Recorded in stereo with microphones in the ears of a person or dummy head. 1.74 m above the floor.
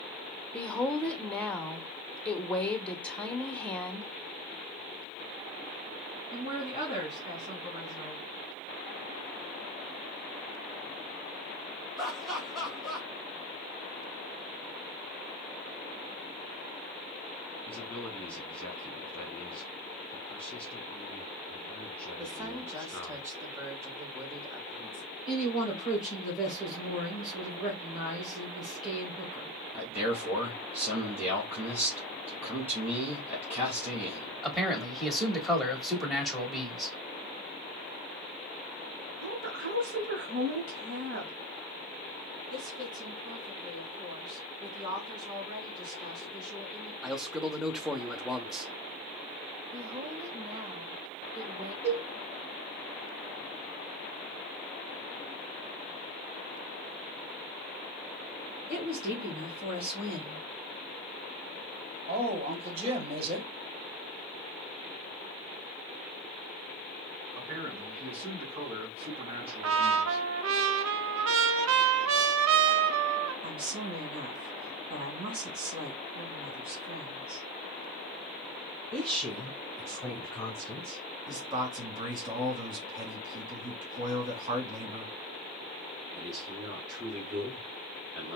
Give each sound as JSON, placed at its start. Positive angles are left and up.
{"t": 0.5, "sound": "a woman speaking", "side_deg": 15, "distance_m": 0.9}
{"t": 6.3, "sound": "a woman speaking", "side_deg": -25, "distance_m": 2.5}
{"t": 12.0, "sound": "laughter", "side_deg": 0, "distance_m": 1.7}
{"t": 17.7, "sound": "a man speaking", "side_deg": 15, "distance_m": 1.6}
{"t": 22.2, "sound": "a woman speaking", "side_deg": -20, "distance_m": 0.8}
{"t": 25.3, "sound": "a man speaking", "side_deg": -10, "distance_m": 3.0}
{"t": 29.7, "sound": "a man speaking", "side_deg": -20, "distance_m": 3.0}
{"t": 34.4, "sound": "a man speaking", "side_deg": -5, "distance_m": 1.3}
{"t": 39.2, "sound": "a woman speaking", "side_deg": -45, "distance_m": 1.0}
{"t": 42.5, "sound": "a woman speaking", "side_deg": -30, "distance_m": 2.0}
{"t": 47.0, "sound": "a man speaking", "side_deg": -10, "distance_m": 0.6}
{"t": 49.7, "sound": "a woman speaking", "side_deg": -35, "distance_m": 1.0}
{"t": 51.8, "sound": "a cowbell", "side_deg": -20, "distance_m": 2.5}
{"t": 58.7, "sound": "a woman speaking", "side_deg": -15, "distance_m": 3.0}
{"t": 62.1, "sound": "a woman speaking", "side_deg": -35, "distance_m": 1.6}
{"t": 67.3, "sound": "a man speaking", "side_deg": -20, "distance_m": 3.0}
{"t": 69.6, "sound": "a trumpet", "side_deg": -75, "distance_m": 0.6}
{"t": 73.4, "sound": "a woman speaking", "side_deg": -35, "distance_m": 2.0}
{"t": 78.9, "sound": "a woman speaking", "side_deg": 15, "distance_m": 1.3}
{"t": 81.3, "sound": "a man speaking", "side_deg": -30, "distance_m": 2.5}
{"t": 86.1, "sound": "a man speaking", "side_deg": -10, "distance_m": 3.5}